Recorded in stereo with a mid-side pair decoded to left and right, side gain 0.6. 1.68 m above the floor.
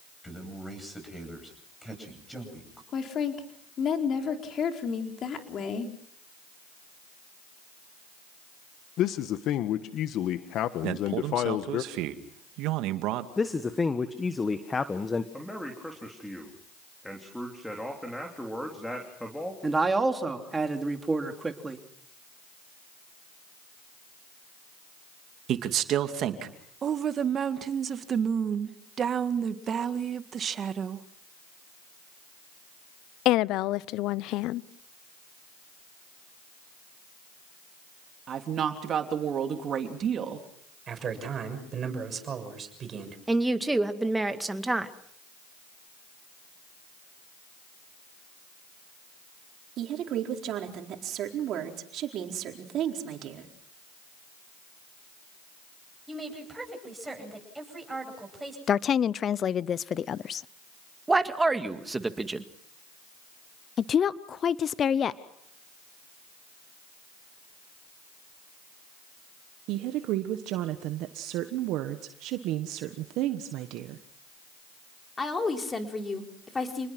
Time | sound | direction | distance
0.2 | a man speaking | 10° left | 10 m
2.9 | a woman speaking | 45° left | 4 m
9.0 | a man speaking | 60° left | 1.3 m
10.8 | a man speaking | 70° right | 1.8 m
13.4 | a man speaking | 20° left | 1.4 m
15.3 | a man speaking | 5° left | 4 m
19.6 | a man speaking | 20° right | 3 m
25.5 | a man speaking | 55° right | 2.5 m
26.8 | a woman speaking | 40° right | 1.8 m
33.2 | a woman speaking | 65° left | 0.6 m
38.3 | a woman speaking | 45° right | 3.5 m
40.9 | a man speaking | 40° right | 6.5 m
43.3 | a woman speaking | 10° right | 2 m
49.8 | a woman speaking | 55° right | 4.5 m
56.1 | a woman speaking | 10° right | 10 m
58.7 | a woman speaking | 40° left | 0.6 m
61.1 | a man speaking | 15° right | 1.9 m
63.8 | a woman speaking | 40° left | 0.7 m
69.7 | a woman speaking | 65° right | 1.4 m
75.2 | a woman speaking | 25° left | 4 m